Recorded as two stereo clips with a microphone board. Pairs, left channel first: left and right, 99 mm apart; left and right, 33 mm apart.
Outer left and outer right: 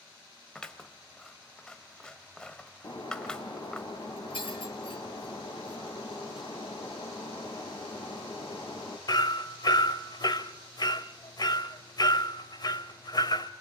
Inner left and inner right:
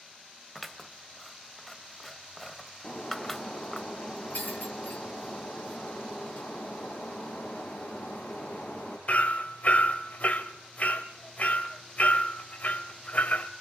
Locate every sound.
0.6 s scissors: 10° left (ahead or behind), 1.4 m
2.8 s breaking glass: 60° left (ahead or behind), 5 m
9.1 s hammering: 45° left (ahead or behind), 1.0 m